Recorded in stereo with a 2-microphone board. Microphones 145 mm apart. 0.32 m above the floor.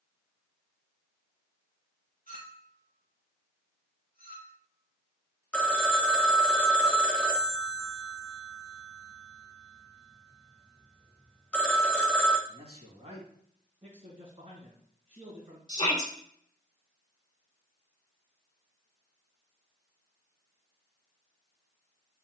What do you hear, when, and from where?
2.3 s a clink: 70° right (ahead or behind), 2 m
5.5 s a phone ringing: 10° left (ahead or behind), 0.7 m
12.5 s a man speaking: 45° right (ahead or behind), 2.5 m
13.8 s a man speaking: 40° right (ahead or behind), 2.5 m
15.7 s a shout: 30° left (ahead or behind), 2.5 m